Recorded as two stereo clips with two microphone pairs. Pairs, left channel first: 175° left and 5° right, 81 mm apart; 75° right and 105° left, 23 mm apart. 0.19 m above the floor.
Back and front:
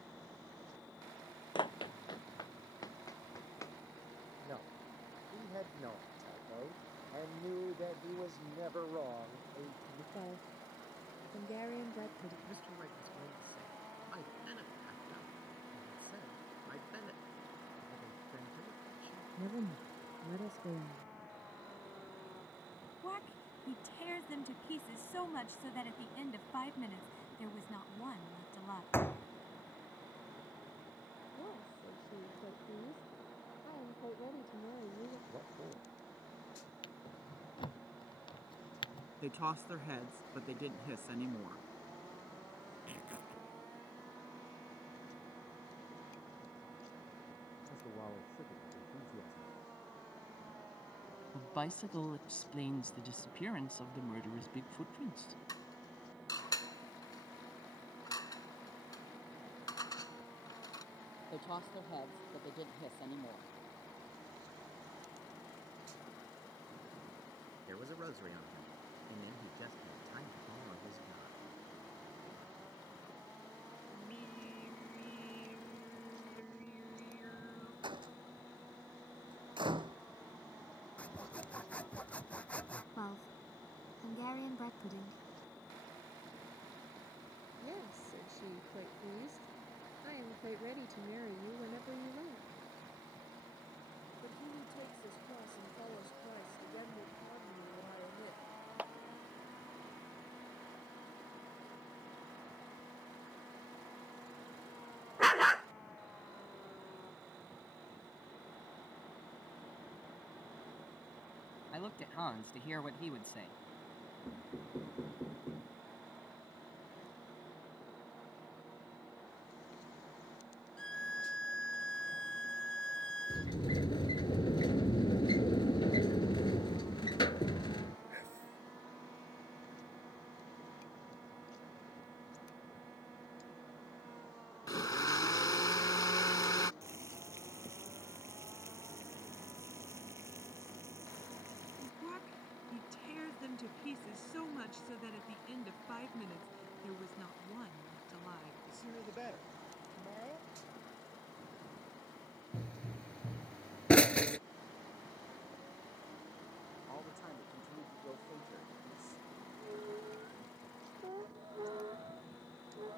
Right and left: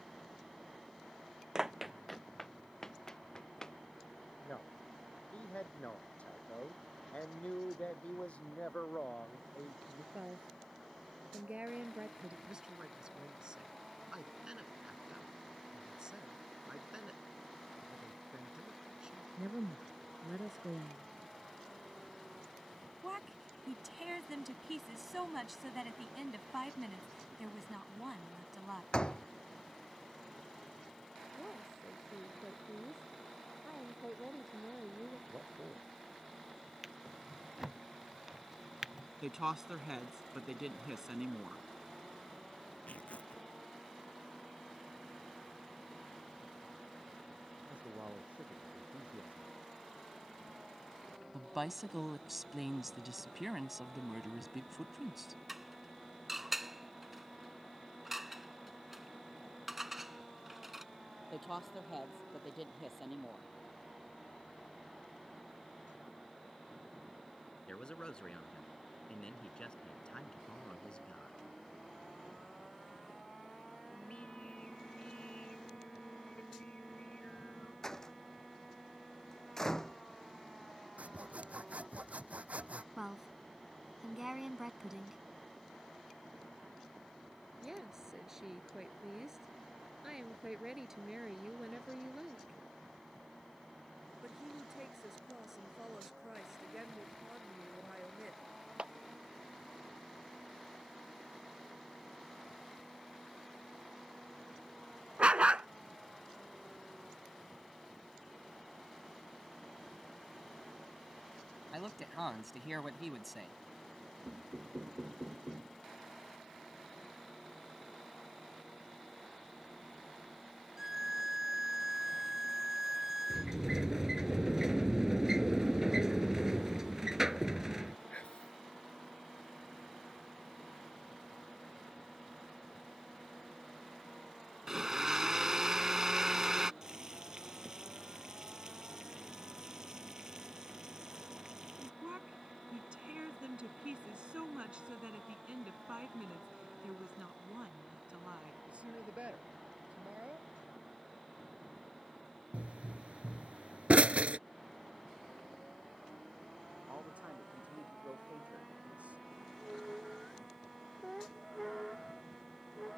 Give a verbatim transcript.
No, he had known Tycho, and knew that he was never wrong. eighty-five. Hungarian bread pudding. Mister Wright was going to say, my benefactor, and it said, my benefactor. Never mind. Let us go in. Whack! He tears them to pieces so much so that at the end of five minutes, there was not one left alive. Yes, said she, quite pleased. I am quite ready to marry you. What for? They tossed their heads, but they didn't hiss anymore. Mister Wallace shook it with enthusiasm. The bicycle explains the disappearance of the murderer's big footprints. They tossed their heads, but they didn't hiss anymore. There was a rosary on him, and then he just had time to borrow his gun. twelve. Hungarian bread pudding. Yes, said she, quite pleased. I am quite ready to marry you whenever you like. But he who takes his cross and follows Christ again will pardon me what I omit. I looked at Hans to hear what he would say. To pieces so much so that at the end of five minutes there was not one left alive. The sooner the better. Tomorrow? All the time it continued to grow fainter.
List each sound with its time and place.
1.6 s running footsteps: 165° left; by 3.8 s 135° right
4.4 s a man speaking: 45° right
10.1 s a woman speaking: 125° left
12.5 s a man speaking: 60° left
19.4 s a woman speaking: 25° left
23.0 s a woman speaking: 175° right
28.9 s a door slam: 125° right
31.3 s a woman speaking: 160° right
35.3 s a man speaking: 50° left
36.8 s a drawer: straight behind
39.2 s a woman speaking: 45° left
42.9 s tearing paper: 75° right
47.7 s a man speaking: 115° left
51.3 s a woman speaking: 160° left
55.5 s dishes clattering: straight behind
61.3 s a woman speaking: 165° right
67.7 s a man speaking: 35° right
73.9 s singing: 110° right
77.8 s a door slam: 5° right
81.0 s sawing: 100° left
83.0 s a woman speaking: 170° left
87.6 s a woman speaking: 35° left
94.2 s a woman speaking: straight behind
98.8 s a clap: 65° left
105.2 s a dog barking: 90° left
111.7 s a man speaking: 170° right
114.2 s knocking: 85° left
120.8 s a violin: 120° left
123.3 s a sliding door: 170° left
128.1 s whispering: 55° right
134.7 s a blender: 165° left
136.8 s boiling: 45° left
142.0 s a woman speaking: 95° left
148.7 s a woman speaking: 90° left
152.5 s a pop: 105° left
156.9 s a man speaking: 120° left
159.3 s a squeak: 10° left